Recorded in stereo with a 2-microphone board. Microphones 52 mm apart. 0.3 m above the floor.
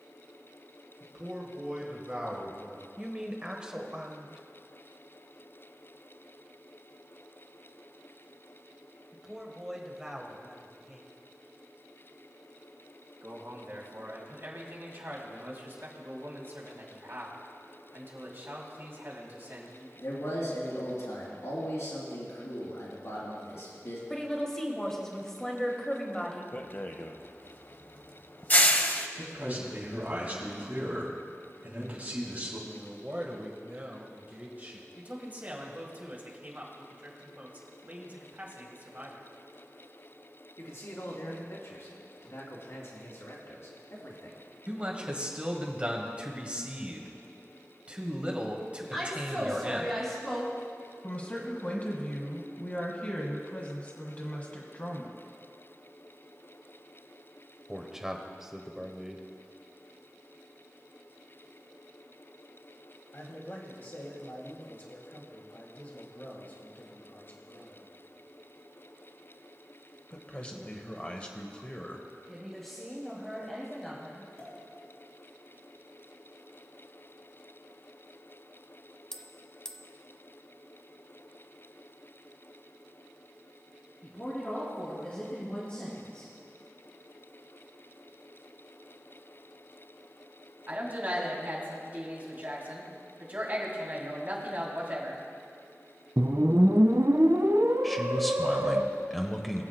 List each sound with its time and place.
1.0 s a man speaking: 25° right (ahead or behind), 1.7 m
3.0 s a woman speaking: 20° right (ahead or behind), 1.1 m
9.1 s a man speaking: 10° right (ahead or behind), 1.3 m
13.2 s a man speaking: 45° right (ahead or behind), 2.5 m
20.0 s a man speaking: 70° left (ahead or behind), 3.5 m
24.1 s a woman speaking: 10° left (ahead or behind), 1.4 m
26.5 s a rattle: 30° left (ahead or behind), 0.6 m
29.2 s a man speaking: 35° right (ahead or behind), 2.5 m
32.7 s a man speaking: 35° right (ahead or behind), 1.0 m
35.0 s a man speaking: 35° right (ahead or behind), 2.0 m
40.6 s a man speaking: 60° left (ahead or behind), 2.5 m
44.7 s a man speaking: 25° right (ahead or behind), 1.5 m
48.9 s a woman speaking: 5° left (ahead or behind), 3.5 m
51.0 s a woman speaking: 25° left (ahead or behind), 1.8 m
57.7 s a man speaking: 10° right (ahead or behind), 0.9 m
63.1 s a man speaking: 40° left (ahead or behind), 2 m
70.1 s a man speaking: 20° left (ahead or behind), 1.0 m
72.3 s a woman speaking: 5° left (ahead or behind), 1.5 m
74.4 s a pop: 65° left (ahead or behind), 4 m
79.1 s a bell: 15° left (ahead or behind), 0.6 m
84.0 s a woman speaking: 30° left (ahead or behind), 3 m
90.7 s a woman speaking: 35° right (ahead or behind), 2.5 m
96.2 s a whoosh: 75° right (ahead or behind), 0.6 m
97.8 s a man speaking: centre (ahead or behind), 0.8 m